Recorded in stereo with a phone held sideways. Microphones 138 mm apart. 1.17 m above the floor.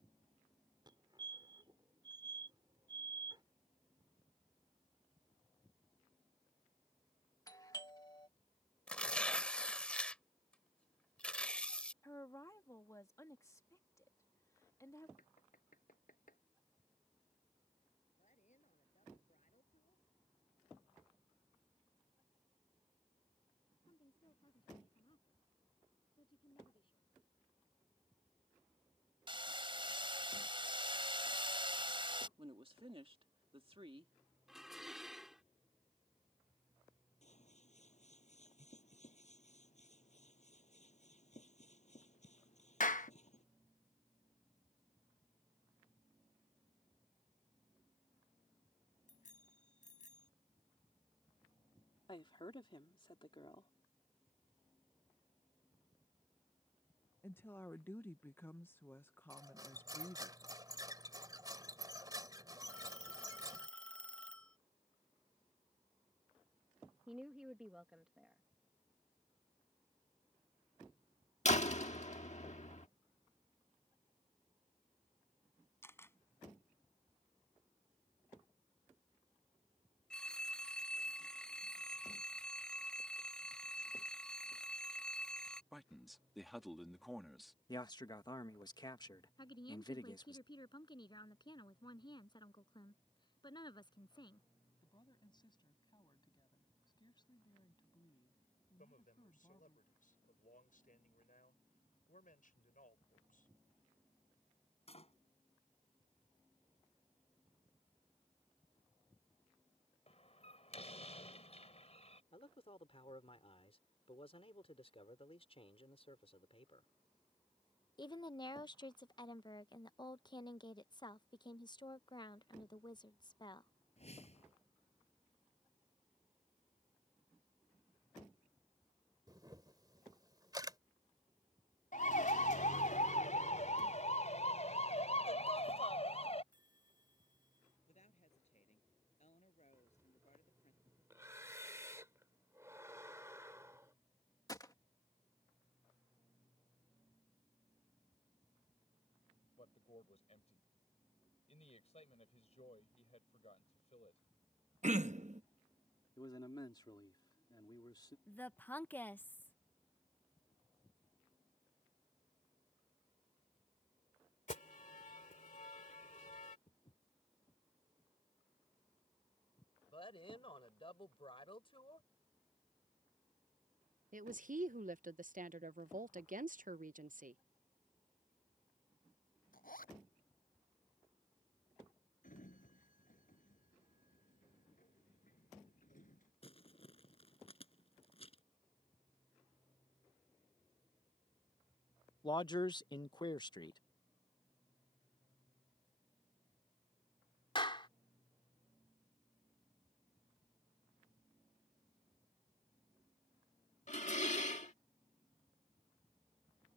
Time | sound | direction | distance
0.9 | a fire alarm | 30° right (ahead or behind) | ?
7.5 | a doorbell | 30° left (ahead or behind) | ?
8.9 | tearing paper | 10° left (ahead or behind) | ?
12.0 | a woman speaking | 25° left (ahead or behind) | ?
15.2 | knocking | 75° left (ahead or behind) | ?
18.2 | a woman speaking | 60° left (ahead or behind) | ?
23.9 | a woman speaking | 35° left (ahead or behind) | ?
29.3 | hammering | 35° right (ahead or behind) | ?
32.4 | a woman speaking | 40° right (ahead or behind) | ?
34.5 | dishes clattering | centre (ahead or behind) | ?
37.2 | scissors | 60° left (ahead or behind) | ?
42.8 | a clap | 70° left (ahead or behind) | ?
49.1 | a bicycle bell | 60° left (ahead or behind) | ?
52.1 | a woman speaking | 40° left (ahead or behind) | ?
57.2 | a woman speaking | 15° left (ahead or behind) | ?
59.3 | cutlery clinking | 25° right (ahead or behind) | ?
62.7 | a phone ringing | 10° left (ahead or behind) | ?
67.1 | a woman speaking | 5° right (ahead or behind) | ?
71.5 | a door slam | 60° left (ahead or behind) | ?
75.8 | a camera shutter | 20° left (ahead or behind) | ?
80.1 | a phone ringing | 5° left (ahead or behind) | ?
85.7 | a man speaking | centre (ahead or behind) | ?
87.7 | a man speaking | 30° left (ahead or behind) | ?
89.4 | a woman speaking | 35° left (ahead or behind) | ?
94.8 | a woman speaking | 35° left (ahead or behind) | ?
98.8 | a man speaking | 80° left | ?
104.9 | a door slam | 50° left (ahead or behind) | ?
110.1 | a door slam | 50° left (ahead or behind) | ?
112.3 | a man speaking | 45° left (ahead or behind) | ?
118.0 | a woman speaking | 35° left (ahead or behind) | ?
124.0 | a whoosh | 50° left (ahead or behind) | ?
129.3 | a camera shutter | 25° right (ahead or behind) | ?
131.9 | a siren | 70° left (ahead or behind) | ?
136.5 | a bell | 80° left | ?
137.9 | a woman speaking | 55° left (ahead or behind) | ?
139.7 | breathing | 20° right (ahead or behind) | ?
144.5 | a gunshot | 30° left (ahead or behind) | ?
149.6 | a man speaking | 55° left (ahead or behind) | ?
154.8 | throat clearing | 60° right (ahead or behind) | ?
156.2 | a man speaking | 30° left (ahead or behind) | ?
158.3 | a woman speaking | 10° left (ahead or behind) | ?
164.5 | an alarm | 65° left (ahead or behind) | ?
166.7 | footsteps | 40° left (ahead or behind) | ?
169.9 | a woman speaking | 40° left (ahead or behind) | ?
174.1 | a woman speaking | 70° right (ahead or behind) | ?
179.5 | a zipper | 85° left | ?
182.2 | a sliding door | 75° left (ahead or behind) | ?
186.4 | crumpling | 45° left (ahead or behind) | ?
192.2 | a man speaking | 30° left (ahead or behind) | ?
197.6 | a clap | 35° left (ahead or behind) | ?
203.9 | dishes clattering | 60° left (ahead or behind) | ?